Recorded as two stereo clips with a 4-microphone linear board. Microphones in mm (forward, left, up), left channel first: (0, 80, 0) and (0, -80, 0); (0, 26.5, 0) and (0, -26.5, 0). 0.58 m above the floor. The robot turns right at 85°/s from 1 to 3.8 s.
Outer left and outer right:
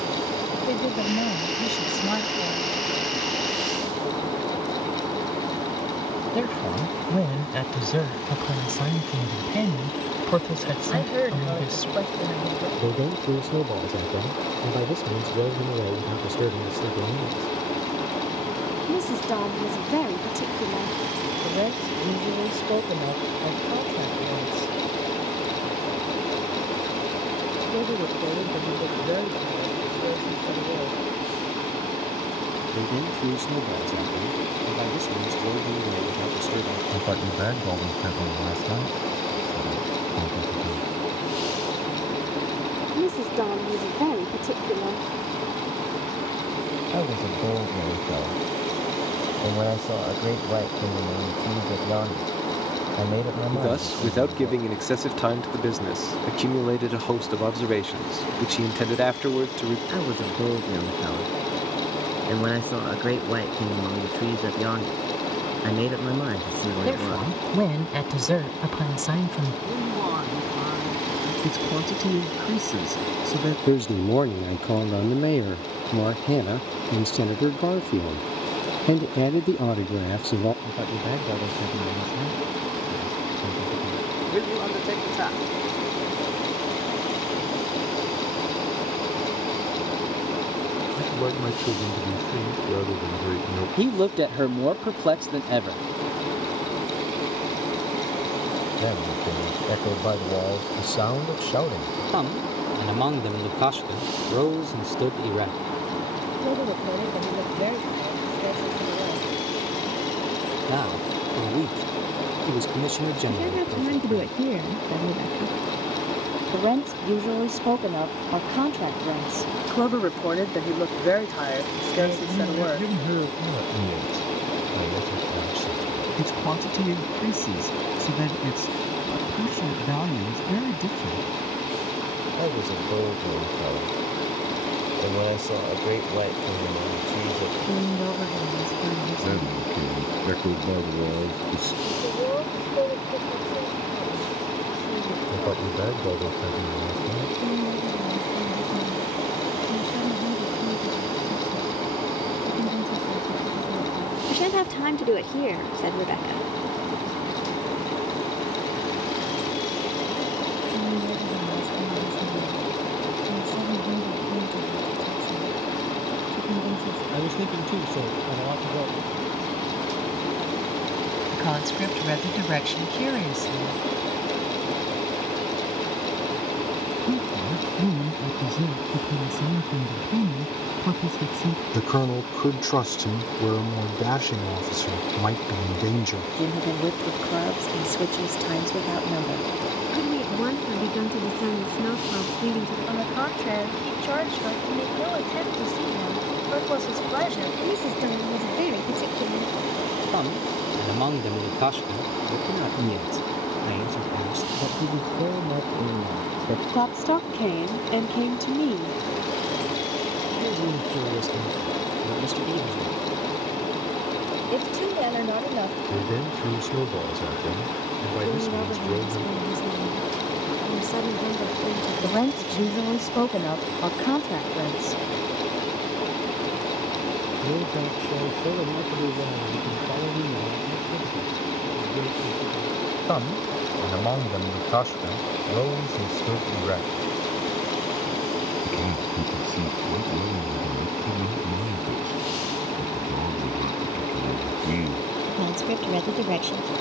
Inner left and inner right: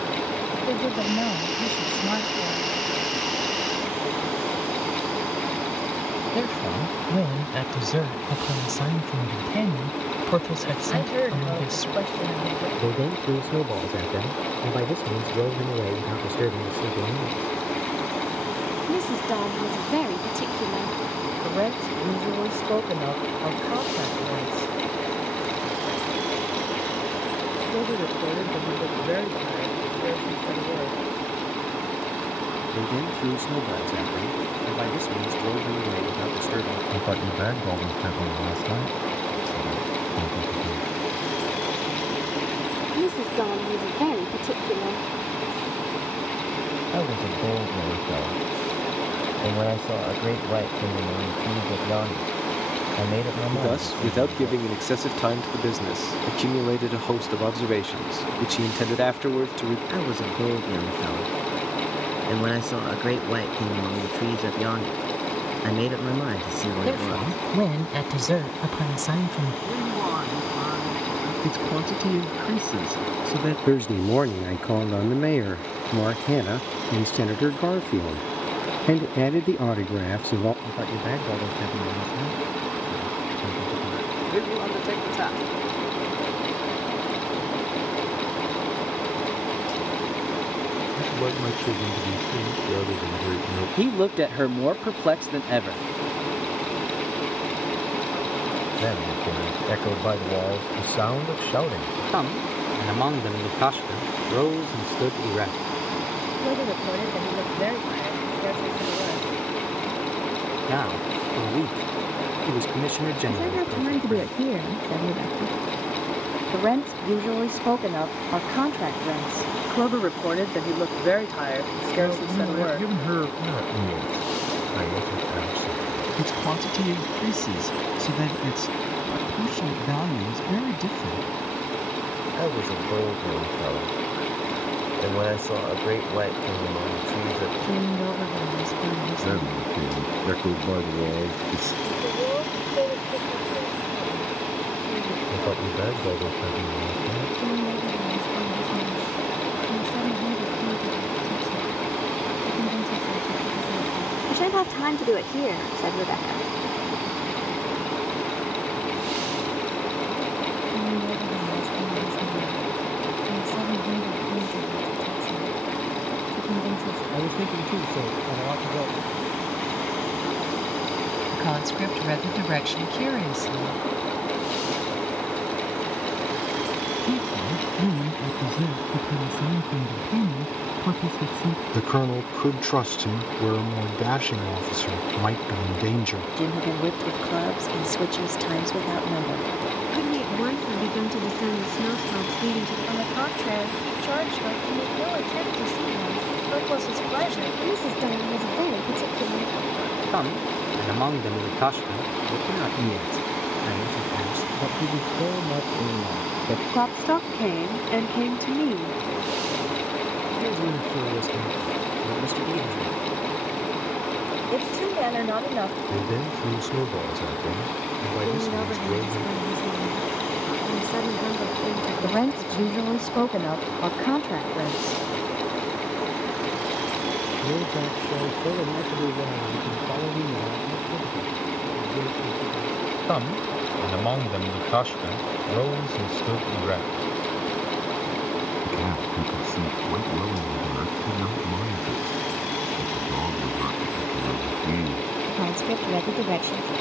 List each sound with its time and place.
0.5 s a woman speaking: 70° left; by 2.7 s 145° right
6.3 s a woman speaking: 5° left (ahead or behind)
10.9 s a woman speaking: 5° right (ahead or behind)
12.8 s a man speaking: 40° right (ahead or behind)
18.9 s a woman speaking: 20° left (ahead or behind)
21.4 s a woman speaking: 55° right (ahead or behind)
27.6 s a woman speaking: 30° right (ahead or behind)
32.7 s a man speaking: 45° right (ahead or behind)
36.9 s a man speaking: 20° right (ahead or behind)
43.0 s a woman speaking: 25° right (ahead or behind)
46.9 s a man speaking: 25° right (ahead or behind)
53.5 s a man speaking: 5° right (ahead or behind)
59.9 s a man speaking: 10° right (ahead or behind)
66.8 s a woman speaking: 5° right (ahead or behind)
69.7 s a man speaking: 30° right (ahead or behind)
71.4 s a man speaking: 25° right (ahead or behind)
73.7 s a man speaking: 35° left (ahead or behind)
80.6 s a man speaking: 30° right (ahead or behind)
84.3 s a man speaking: centre (ahead or behind)
91.0 s a man speaking: 15° left (ahead or behind)
93.8 s a man speaking: 30° right (ahead or behind)
98.8 s a man speaking: 35° left (ahead or behind)
102.1 s a man speaking: 40° right (ahead or behind)
106.4 s a woman speaking: 40° right (ahead or behind)
110.7 s a man speaking: 35° right (ahead or behind)
113.3 s a woman speaking: 55° right (ahead or behind)
116.5 s a woman speaking: 40° right (ahead or behind)
119.7 s a woman speaking: 20° left (ahead or behind)
122.0 s a man speaking: 65° right (ahead or behind)
123.4 s a man speaking: 45° right (ahead or behind)
126.2 s a man speaking: 15° left (ahead or behind)
132.3 s a man speaking: 50° right (ahead or behind)
137.6 s a woman speaking: 15° left (ahead or behind)
139.2 s a man speaking: 80° right
141.8 s a woman speaking: 25° left (ahead or behind)
145.3 s a man speaking: 25° right (ahead or behind)
147.4 s a woman speaking: 85° right
154.3 s a woman speaking: 55° left (ahead or behind)
160.7 s a woman speaking: 65° right (ahead or behind)
167.1 s a man speaking: 40° right (ahead or behind)
171.3 s a woman speaking: centre (ahead or behind)
177.1 s a woman speaking: 25° right (ahead or behind)
181.7 s a man speaking: 25° left (ahead or behind)
186.4 s a woman speaking: 15° left (ahead or behind)
189.9 s a woman speaking: 10° left (ahead or behind)
192.9 s a woman speaking: 5° left (ahead or behind)
197.6 s a woman speaking: 70° right (ahead or behind)
200.1 s a man speaking: 50° right (ahead or behind)
202.5 s a man speaking: 45° right (ahead or behind)
204.5 s a man speaking: 55° right (ahead or behind)
206.7 s a woman speaking: 35° left (ahead or behind)
210.4 s a man speaking: 45° right (ahead or behind)
214.5 s a woman speaking: 50° right (ahead or behind)
215.9 s a man speaking: 5° left (ahead or behind)
218.2 s a woman speaking: 30° left (ahead or behind)
222.0 s a woman speaking: 20° left (ahead or behind)
227.4 s a man speaking: 45° right (ahead or behind)
233.1 s a man speaking: 20° left (ahead or behind)
238.7 s a man speaking: 60° right (ahead or behind)
245.3 s a woman speaking: 50° right (ahead or behind)